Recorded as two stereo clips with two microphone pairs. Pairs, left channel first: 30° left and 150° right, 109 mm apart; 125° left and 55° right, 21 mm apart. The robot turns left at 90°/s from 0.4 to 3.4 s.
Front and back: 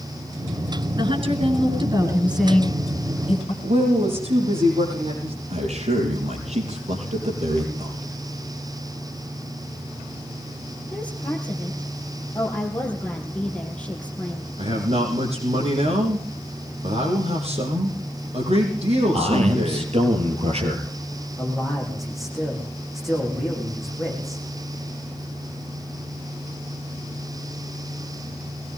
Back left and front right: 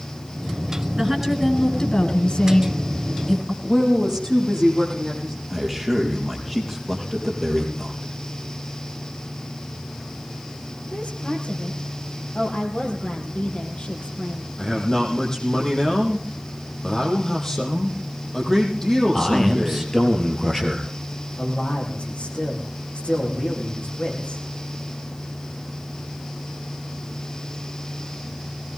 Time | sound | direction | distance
0.9 | a woman speaking | 105° right | 2.5 m
3.6 | a woman speaking | 175° right | 6.5 m
5.5 | a man speaking | 150° right | 5 m
10.9 | a woman speaking | 105° left | 4 m
14.6 | a man speaking | 175° right | 5.5 m
19.1 | a man speaking | 165° right | 4.5 m
21.4 | a man speaking | 120° left | 8 m